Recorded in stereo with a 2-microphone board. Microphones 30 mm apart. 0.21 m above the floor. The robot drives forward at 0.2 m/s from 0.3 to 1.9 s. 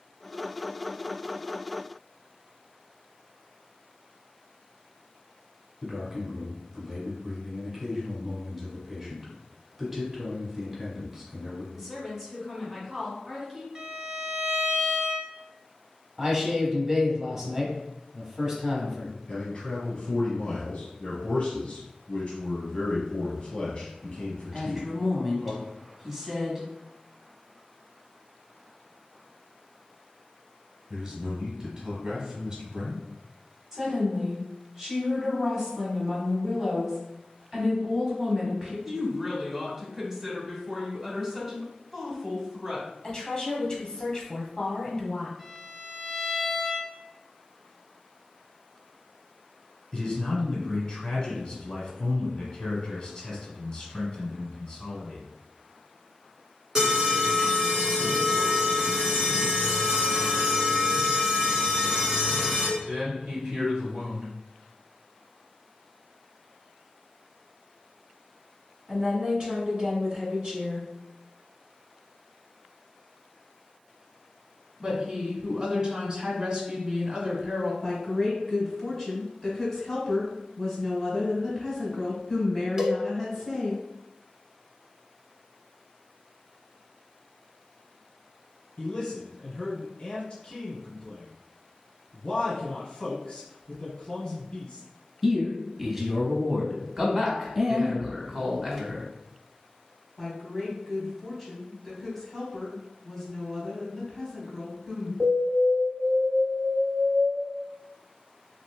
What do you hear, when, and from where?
5.8 s a man speaking: 20° right (ahead or behind), 1.5 m
11.8 s a woman speaking: 10° right (ahead or behind), 1.4 m
13.8 s a violin: 30° right (ahead or behind), 0.6 m
16.2 s a man speaking: 25° right (ahead or behind), 1.1 m
19.3 s a man speaking: 40° left (ahead or behind), 1.4 m
24.5 s a woman speaking: 15° right (ahead or behind), 1.1 m
30.9 s a man speaking: 35° right (ahead or behind), 1.7 m
33.7 s a woman speaking: 25° right (ahead or behind), 1.6 m
38.9 s a woman speaking: 20° right (ahead or behind), 1.0 m
43.0 s a woman speaking: 25° left (ahead or behind), 1.0 m
45.4 s a violin: 25° right (ahead or behind), 1.2 m
49.9 s a man speaking: 25° left (ahead or behind), 1.1 m
56.8 s an alarm: 15° right (ahead or behind), 1.8 m
62.8 s a man speaking: 40° right (ahead or behind), 1.7 m
68.9 s a woman speaking: 40° right (ahead or behind), 1.5 m
74.8 s a woman speaking: 25° right (ahead or behind), 1.3 m
77.8 s a woman speaking: 5° left (ahead or behind), 1.6 m
82.8 s a cowbell: 20° right (ahead or behind), 1.0 m
88.8 s a man speaking: 30° left (ahead or behind), 1.2 m
95.2 s a man speaking: 10° right (ahead or behind), 1.1 m
97.0 s a man speaking: 20° right (ahead or behind), 1.0 m
100.2 s a woman speaking: 10° right (ahead or behind), 1.5 m
105.2 s an alarm: 45° right (ahead or behind), 0.9 m